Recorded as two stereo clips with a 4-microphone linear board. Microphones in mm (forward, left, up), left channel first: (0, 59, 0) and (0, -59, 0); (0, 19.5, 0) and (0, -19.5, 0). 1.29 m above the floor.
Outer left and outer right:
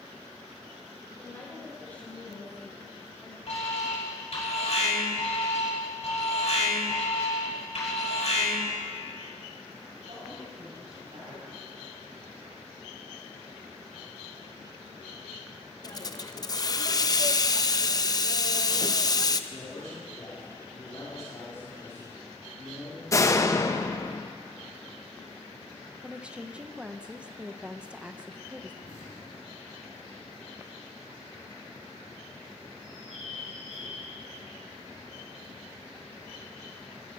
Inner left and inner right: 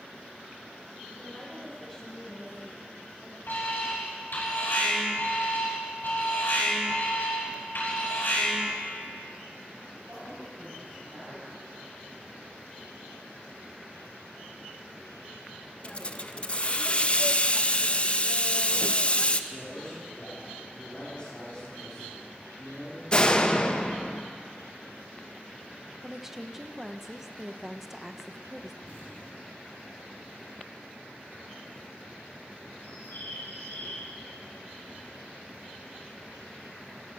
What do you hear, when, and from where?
1.1 s a woman speaking: 15° left (ahead or behind), 6 m
3.5 s an alarm: 60° left (ahead or behind), 6 m
10.1 s a man speaking: 50° right (ahead or behind), 8 m
15.8 s a hiss: 30° left (ahead or behind), 0.6 m
19.5 s a man speaking: 25° left (ahead or behind), 4 m
23.1 s a door slam: 25° left (ahead or behind), 0.9 m
26.0 s a woman speaking: 10° right (ahead or behind), 0.8 m
28.8 s an explosion: 85° left, 3.5 m
32.8 s a bird: 70° left (ahead or behind), 6 m